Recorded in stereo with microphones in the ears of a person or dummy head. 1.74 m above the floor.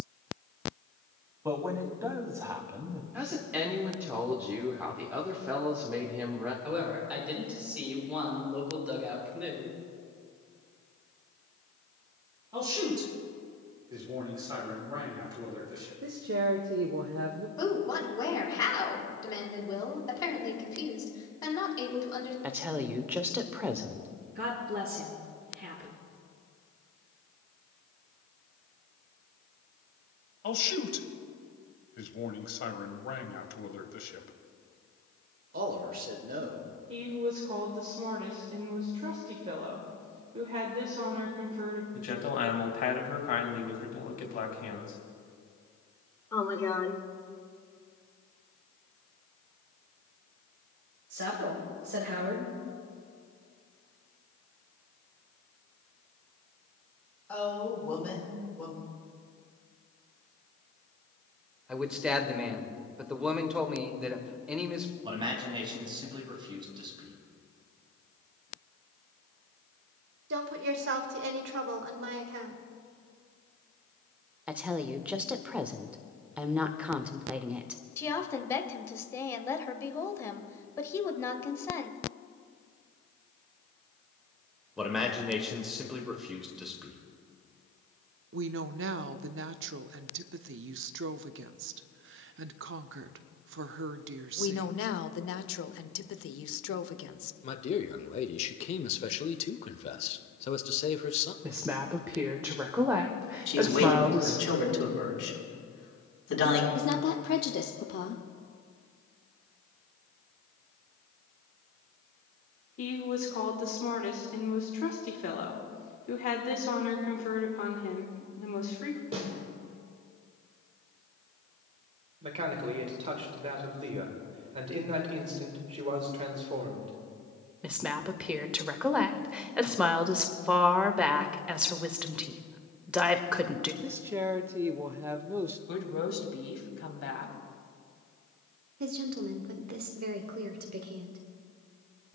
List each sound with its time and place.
1.4 s a man speaking: 20° right (ahead or behind), 1.4 m
3.1 s a woman speaking: 10° right (ahead or behind), 0.9 m
6.6 s a man speaking: 10° right (ahead or behind), 5 m
12.5 s a man speaking: 25° right (ahead or behind), 4.5 m
16.0 s a man speaking: 70° right (ahead or behind), 0.6 m
17.6 s a woman speaking: 25° left (ahead or behind), 3.5 m
22.4 s a woman speaking: 10° right (ahead or behind), 0.9 m
24.4 s a woman speaking: 55° right (ahead or behind), 3.5 m
30.4 s a man speaking: 65° left (ahead or behind), 1.5 m
35.5 s a man speaking: 50° right (ahead or behind), 1.7 m
36.9 s a woman speaking: 40° right (ahead or behind), 1.3 m
41.9 s a man speaking: 50° left (ahead or behind), 2.5 m
46.3 s a woman speaking: 15° left (ahead or behind), 1.1 m
51.1 s a woman speaking: 65° right (ahead or behind), 1.5 m
57.3 s a woman speaking: 10° left (ahead or behind), 5 m
61.7 s a man speaking: 5° right (ahead or behind), 1.2 m
65.0 s a man speaking: 30° right (ahead or behind), 2.5 m
70.3 s a woman speaking: 70° right (ahead or behind), 1.1 m
74.5 s a woman speaking: 5° right (ahead or behind), 0.6 m
78.0 s a woman speaking: 15° left (ahead or behind), 1.0 m
84.8 s a man speaking: 5° right (ahead or behind), 1.2 m
88.3 s a woman speaking: 70° right (ahead or behind), 0.5 m
94.4 s a woman speaking: 80° left, 0.8 m
97.4 s a man speaking: 40° left (ahead or behind), 0.6 m
101.4 s a woman speaking: 15° right (ahead or behind), 0.7 m
103.5 s a man speaking: 75° left (ahead or behind), 4.5 m
106.8 s a woman speaking: 55° left (ahead or behind), 0.7 m
112.8 s a woman speaking: 50° left (ahead or behind), 1.3 m
119.1 s a snare drum: 40° right (ahead or behind), 3 m
122.2 s a man speaking: 40° right (ahead or behind), 1.5 m
127.6 s a woman speaking: 10° right (ahead or behind), 0.9 m
133.8 s a man speaking: 15° right (ahead or behind), 0.5 m
135.7 s a woman speaking: 80° left, 2 m
138.8 s a woman speaking: 55° right (ahead or behind), 1.0 m